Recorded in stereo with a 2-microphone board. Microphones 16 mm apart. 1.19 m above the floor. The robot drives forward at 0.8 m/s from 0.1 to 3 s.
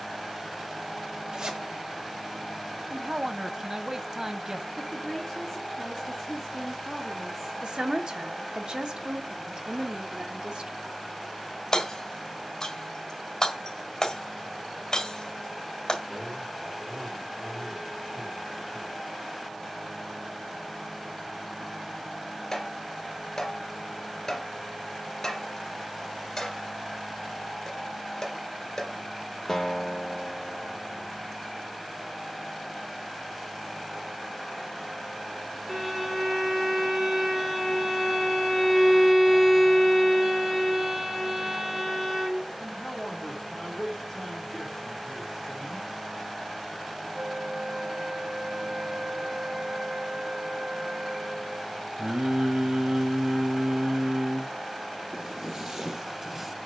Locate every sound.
1.3 s a zipper: 45° right (ahead or behind), 1.5 m; by 1.6 s 50° right (ahead or behind), 1.3 m
2.9 s a man speaking: 30° right (ahead or behind), 0.8 m
4.8 s a woman speaking: 5° right (ahead or behind), 1.7 m
7.6 s a woman speaking: 65° right (ahead or behind), 1.1 m
11.7 s hammering: 30° left (ahead or behind), 1.8 m
16.1 s a man speaking: 65° right (ahead or behind), 5 m
22.5 s tapping: 20° left (ahead or behind), 3 m
29.5 s a guitar: 15° left (ahead or behind), 1.7 m
35.7 s a violin: 10° right (ahead or behind), 1.6 m
42.6 s a man speaking: 25° right (ahead or behind), 2.5 m
47.1 s a flute: 40° right (ahead or behind), 0.5 m
52.0 s singing: 65° right (ahead or behind), 1.8 m
55.1 s footsteps: 35° right (ahead or behind), 2 m; by 56.5 s 20° right (ahead or behind), 1.2 m